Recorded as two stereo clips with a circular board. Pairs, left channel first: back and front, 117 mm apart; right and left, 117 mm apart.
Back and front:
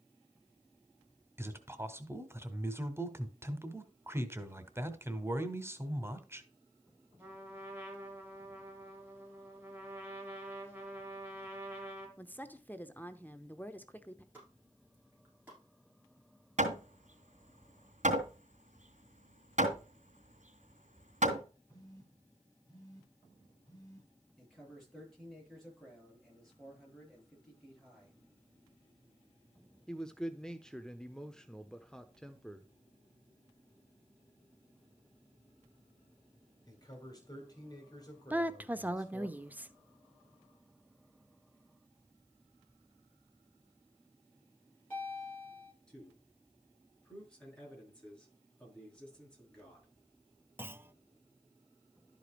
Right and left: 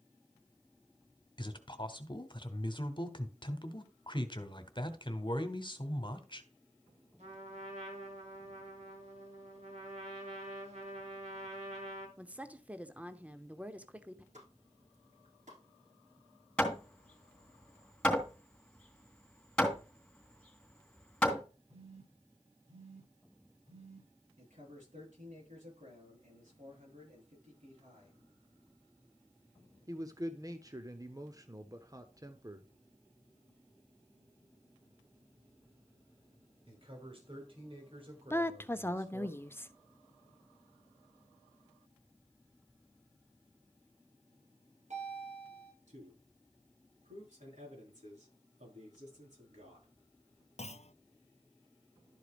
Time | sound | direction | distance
1.4 | a man speaking | 65° right | 1.4 m
7.2 | a trumpet | 75° left | 3.5 m
12.2 | a woman speaking | 140° left | 0.8 m
14.3 | a pop | 75° left | 6 m
16.6 | hammering | 10° right | 3 m
21.7 | a phone buzzing | 120° left | 2.5 m
24.4 | a man speaking | 95° left | 7 m
29.9 | a man speaking | 100° left | 0.8 m
36.7 | a man speaking | 125° left | 3 m
38.3 | a woman speaking | 55° right | 0.8 m
44.3 | a bell | 100° left | 9 m
45.9 | a man speaking | 95° left | 7 m
50.6 | a clunk | 70° right | 0.6 m